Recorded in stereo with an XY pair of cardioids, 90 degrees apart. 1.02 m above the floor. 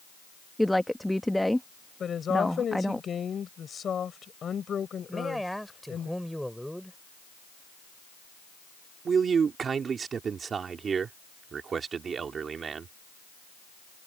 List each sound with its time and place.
0.6 s a woman speaking: straight ahead
2.0 s a woman speaking: 50° left
5.1 s a man speaking: straight ahead
9.1 s a man speaking: 55° right